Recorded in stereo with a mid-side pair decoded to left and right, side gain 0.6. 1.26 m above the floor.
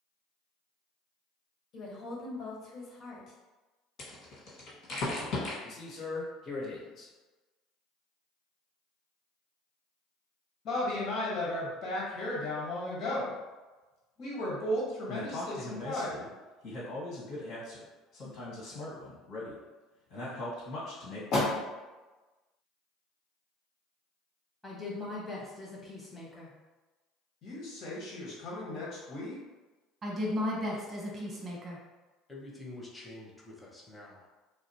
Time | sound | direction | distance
1.7 | a woman speaking | 60° left | 1.1 m
4.0 | a rattle | 50° left | 1.4 m
5.6 | a man speaking | 40° left | 0.8 m
10.7 | a woman speaking | 55° left | 1.2 m
15.1 | a man speaking | 55° left | 1.3 m
21.3 | a door slam | 60° left | 1.3 m
24.6 | a woman speaking | 5° left | 0.8 m
27.4 | a man speaking | 55° left | 1.2 m
30.0 | a woman speaking | 35° right | 0.9 m
32.3 | a man speaking | 10° left | 0.8 m